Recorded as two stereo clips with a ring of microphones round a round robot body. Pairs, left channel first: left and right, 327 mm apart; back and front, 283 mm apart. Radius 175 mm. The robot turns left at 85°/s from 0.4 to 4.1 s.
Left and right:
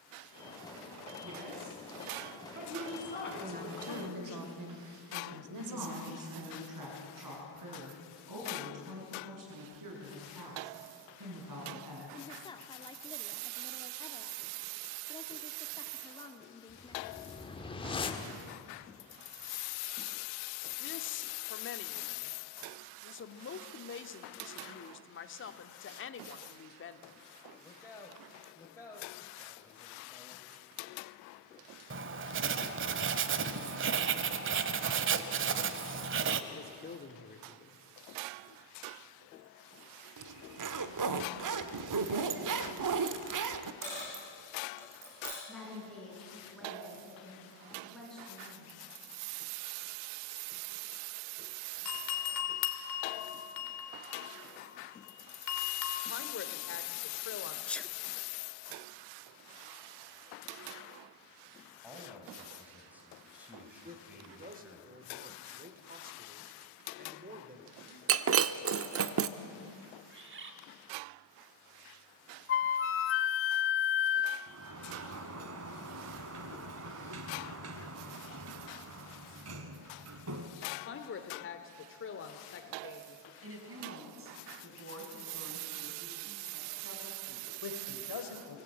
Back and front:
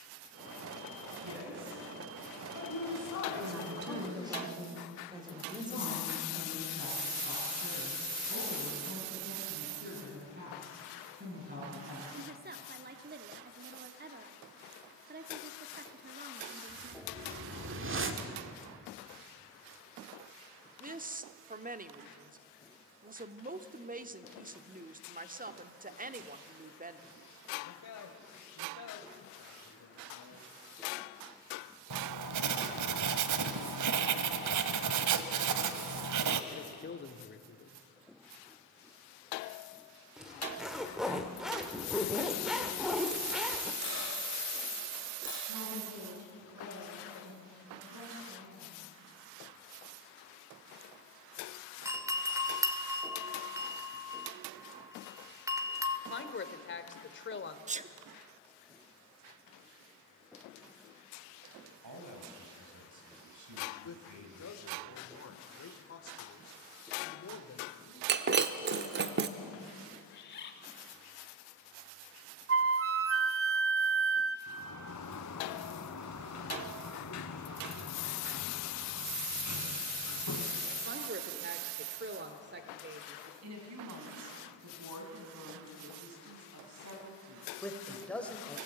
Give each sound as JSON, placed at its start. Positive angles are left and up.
{"t": 1.2, "sound": "a woman speaking", "azimuth_deg": -40, "distance_m": 6.0}
{"t": 3.4, "sound": "a woman speaking", "azimuth_deg": -15, "distance_m": 2.0}
{"t": 5.6, "sound": "a woman speaking", "azimuth_deg": -65, "distance_m": 7.5}
{"t": 12.1, "sound": "a woman speaking", "azimuth_deg": 25, "distance_m": 1.2}
{"t": 16.7, "sound": "a whoosh", "azimuth_deg": 20, "distance_m": 1.6}
{"t": 20.8, "sound": "a woman speaking", "azimuth_deg": 50, "distance_m": 1.2}
{"t": 27.6, "sound": "a man speaking", "azimuth_deg": 175, "distance_m": 2.5}
{"t": 31.9, "sound": "writing", "azimuth_deg": -35, "distance_m": 0.9}
{"t": 36.5, "sound": "a man speaking", "azimuth_deg": 145, "distance_m": 1.3}
{"t": 40.2, "sound": "a zipper", "azimuth_deg": -90, "distance_m": 1.1}
{"t": 43.8, "sound": "a dropped coin", "azimuth_deg": -55, "distance_m": 8.0}
{"t": 45.5, "sound": "a woman speaking", "azimuth_deg": 0, "distance_m": 7.0}
{"t": 51.9, "sound": "a doorbell", "azimuth_deg": 75, "distance_m": 2.5}
{"t": 56.1, "sound": "a woman speaking", "azimuth_deg": 135, "distance_m": 1.7}
{"t": 57.7, "sound": "a sneeze", "azimuth_deg": 5, "distance_m": 0.7}
{"t": 61.8, "sound": "a man speaking", "azimuth_deg": -5, "distance_m": 3.5}
{"t": 63.8, "sound": "a man speaking", "azimuth_deg": -150, "distance_m": 1.7}
{"t": 68.1, "sound": "breaking glass", "azimuth_deg": -50, "distance_m": 0.7}
{"t": 70.1, "sound": "a bird", "azimuth_deg": -135, "distance_m": 1.5}
{"t": 72.5, "sound": "a flute", "azimuth_deg": 40, "distance_m": 1.0}
{"t": 74.5, "sound": "a sliding door", "azimuth_deg": -135, "distance_m": 1.2}
{"t": 80.8, "sound": "a woman speaking", "azimuth_deg": 45, "distance_m": 1.4}
{"t": 83.4, "sound": "a woman speaking", "azimuth_deg": -40, "distance_m": 3.5}
{"t": 87.6, "sound": "a man speaking", "azimuth_deg": 95, "distance_m": 2.5}